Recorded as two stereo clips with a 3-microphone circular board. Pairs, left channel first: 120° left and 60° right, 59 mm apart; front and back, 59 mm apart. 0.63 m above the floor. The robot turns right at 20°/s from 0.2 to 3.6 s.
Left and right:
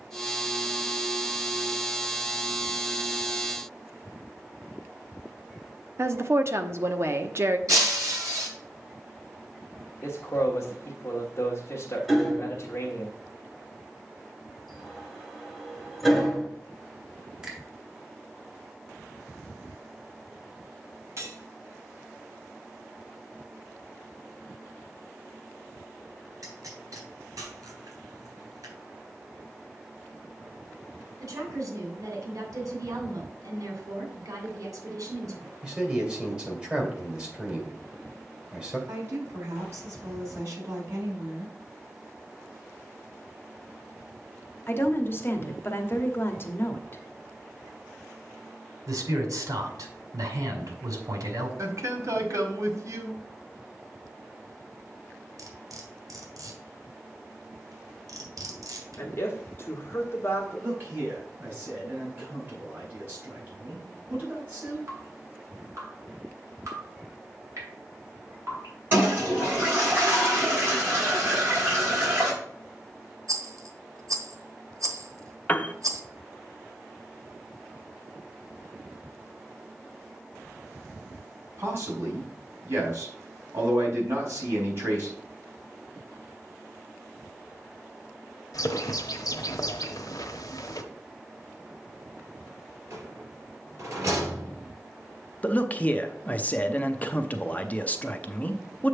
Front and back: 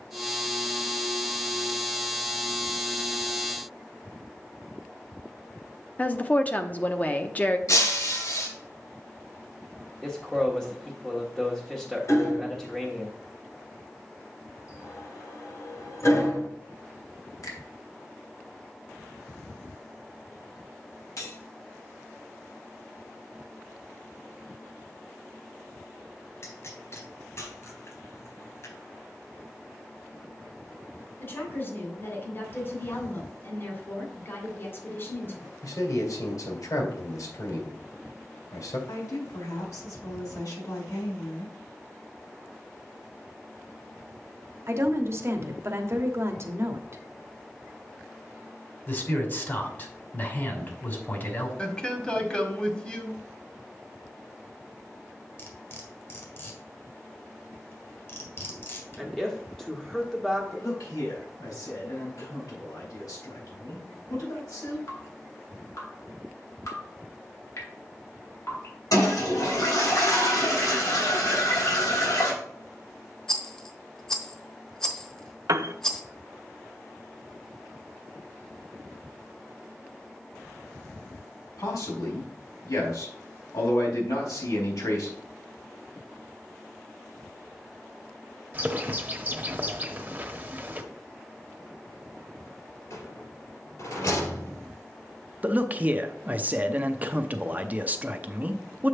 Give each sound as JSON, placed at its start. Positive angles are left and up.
{"t": 6.0, "sound": "a woman speaking", "azimuth_deg": -50, "distance_m": 0.8}
{"t": 7.7, "sound": "breaking glass", "azimuth_deg": -25, "distance_m": 4.5}
{"t": 10.0, "sound": "a man speaking", "azimuth_deg": 90, "distance_m": 1.2}
{"t": 12.1, "sound": "hammering", "azimuth_deg": 30, "distance_m": 1.9}
{"t": 17.4, "sound": "a finger snap", "azimuth_deg": 15, "distance_m": 2.5}
{"t": 21.2, "sound": "cutlery clinking", "azimuth_deg": -20, "distance_m": 2.0}
{"t": 26.4, "sound": "a pop", "azimuth_deg": -40, "distance_m": 3.5}
{"t": 31.2, "sound": "a woman speaking", "azimuth_deg": -45, "distance_m": 3.0}
{"t": 35.6, "sound": "a man speaking", "azimuth_deg": 15, "distance_m": 2.5}
{"t": 38.9, "sound": "a woman speaking", "azimuth_deg": -15, "distance_m": 4.0}
{"t": 44.7, "sound": "a woman speaking", "azimuth_deg": 160, "distance_m": 1.1}
{"t": 48.9, "sound": "a man speaking", "azimuth_deg": -50, "distance_m": 2.0}
{"t": 51.6, "sound": "a man speaking", "azimuth_deg": -70, "distance_m": 1.7}
{"t": 55.4, "sound": "cutlery clinking", "azimuth_deg": -45, "distance_m": 2.0}
{"t": 59.0, "sound": "a woman speaking", "azimuth_deg": 85, "distance_m": 1.6}
{"t": 60.5, "sound": "a man speaking", "azimuth_deg": -5, "distance_m": 4.5}
{"t": 64.9, "sound": "dripping", "azimuth_deg": -25, "distance_m": 2.5}
{"t": 68.9, "sound": "a toilet flushing", "azimuth_deg": -5, "distance_m": 3.5}
{"t": 73.3, "sound": "a rattle", "azimuth_deg": -80, "distance_m": 1.0}
{"t": 75.5, "sound": "a piano", "azimuth_deg": 180, "distance_m": 0.6}
{"t": 81.6, "sound": "a man speaking", "azimuth_deg": -15, "distance_m": 4.0}
{"t": 88.5, "sound": "a bird", "azimuth_deg": 120, "distance_m": 0.9}
{"t": 92.9, "sound": "a rattle", "azimuth_deg": -20, "distance_m": 4.0}
{"t": 95.4, "sound": "a man speaking", "azimuth_deg": 155, "distance_m": 0.6}